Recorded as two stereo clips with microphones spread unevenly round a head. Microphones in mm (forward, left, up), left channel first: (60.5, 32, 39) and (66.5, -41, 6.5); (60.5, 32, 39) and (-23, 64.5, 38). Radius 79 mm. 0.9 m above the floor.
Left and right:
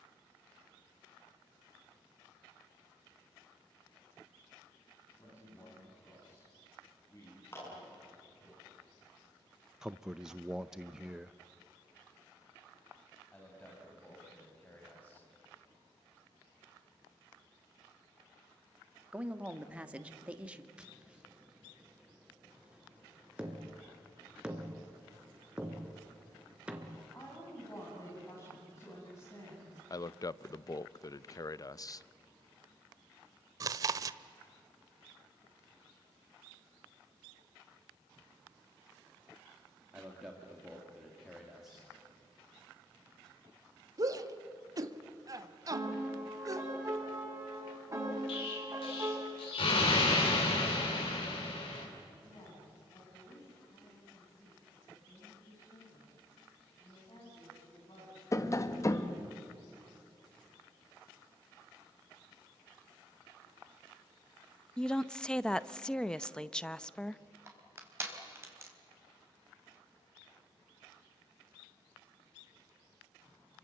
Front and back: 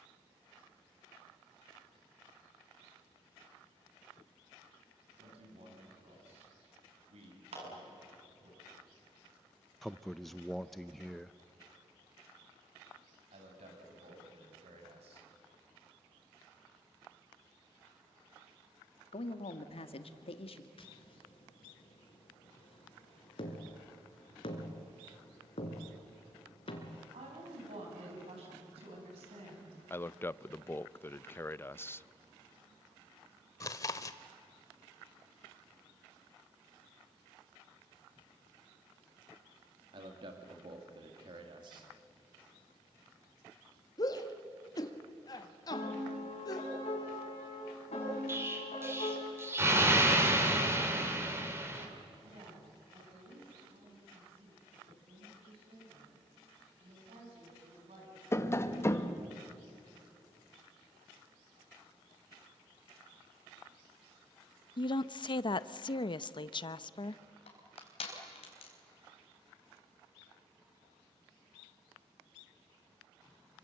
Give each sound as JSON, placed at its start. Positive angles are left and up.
{"t": 5.1, "sound": "a man speaking", "azimuth_deg": 165, "distance_m": 8.0}
{"t": 7.5, "sound": "a clap", "azimuth_deg": 170, "distance_m": 7.5}
{"t": 9.8, "sound": "a man speaking", "azimuth_deg": -110, "distance_m": 0.5}
{"t": 13.3, "sound": "a man speaking", "azimuth_deg": 175, "distance_m": 5.5}
{"t": 19.1, "sound": "a man speaking", "azimuth_deg": -15, "distance_m": 1.4}
{"t": 20.8, "sound": "tapping", "azimuth_deg": -5, "distance_m": 3.0}
{"t": 27.1, "sound": "a woman speaking", "azimuth_deg": 165, "distance_m": 8.0}
{"t": 29.9, "sound": "a man speaking", "azimuth_deg": 40, "distance_m": 0.6}
{"t": 33.6, "sound": "chewing", "azimuth_deg": -40, "distance_m": 0.7}
{"t": 39.9, "sound": "a man speaking", "azimuth_deg": -165, "distance_m": 2.0}
{"t": 44.0, "sound": "a shout", "azimuth_deg": -70, "distance_m": 1.7}
{"t": 45.7, "sound": "a piano", "azimuth_deg": -40, "distance_m": 8.5}
{"t": 48.3, "sound": "an explosion", "azimuth_deg": 95, "distance_m": 4.0}
{"t": 52.2, "sound": "a woman speaking", "azimuth_deg": 150, "distance_m": 9.0}
{"t": 58.3, "sound": "tapping", "azimuth_deg": 35, "distance_m": 1.6}
{"t": 64.8, "sound": "a woman speaking", "azimuth_deg": 5, "distance_m": 0.8}
{"t": 67.5, "sound": "crushing", "azimuth_deg": -30, "distance_m": 4.5}